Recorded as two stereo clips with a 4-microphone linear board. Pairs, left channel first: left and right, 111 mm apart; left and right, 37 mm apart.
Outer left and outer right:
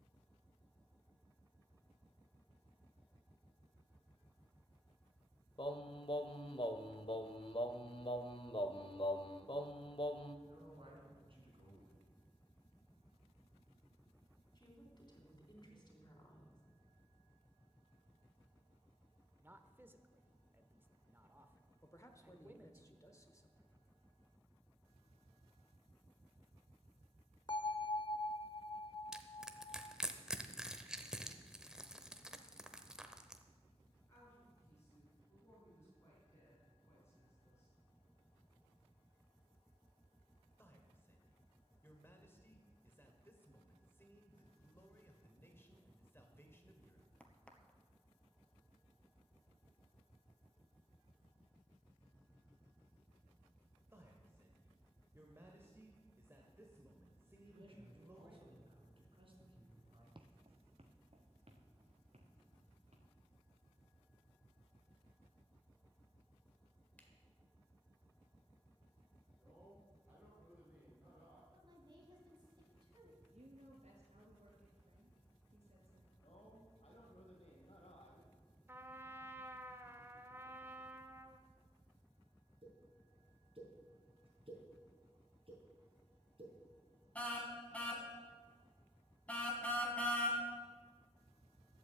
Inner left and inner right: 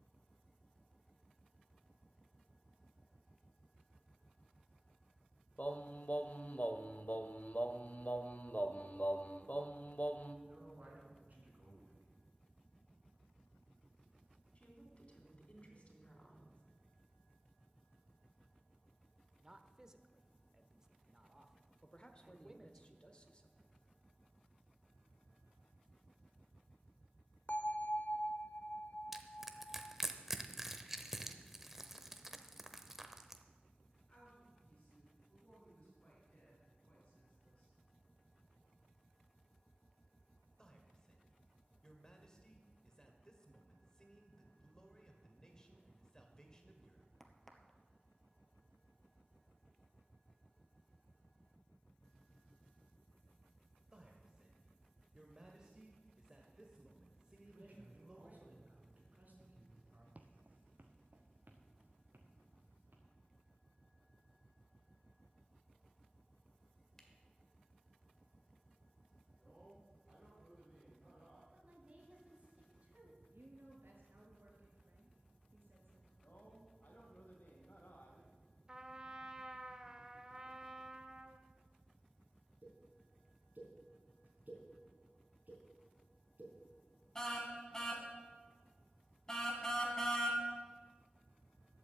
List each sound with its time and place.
5.6 s singing: 50° left (ahead or behind), 0.7 m
10.4 s a man speaking: 50° right (ahead or behind), 5 m
14.6 s a woman speaking: 40° left (ahead or behind), 3.5 m
19.4 s a man speaking: 20° right (ahead or behind), 0.9 m
21.8 s a man speaking: 30° left (ahead or behind), 1.1 m
27.5 s a bell: 40° left (ahead or behind), 0.6 m
29.1 s crushing: 5° right (ahead or behind), 0.8 m
34.1 s a woman speaking: 25° left (ahead or behind), 4.5 m
40.6 s a man speaking: 20° left (ahead or behind), 2.0 m
47.2 s a crack: 10° left (ahead or behind), 1.3 m
53.9 s a man speaking: 20° right (ahead or behind), 1.4 m
57.4 s a man speaking: 50° right (ahead or behind), 4 m
60.1 s footsteps: 45° right (ahead or behind), 0.9 m; by 63.0 s 75° right (ahead or behind), 4 m
67.0 s a camera shutter: 15° left (ahead or behind), 1.9 m
69.4 s a man speaking: 15° right (ahead or behind), 5.5 m
71.5 s a woman speaking: 40° right (ahead or behind), 3 m
73.3 s a woman speaking: 80° right, 4.5 m
76.2 s a man speaking: 60° left (ahead or behind), 2.5 m
78.7 s a trumpet: 20° right (ahead or behind), 0.9 m
82.6 s a pop: 55° right (ahead or behind), 4.5 m
87.2 s a car horn: 10° left (ahead or behind), 2 m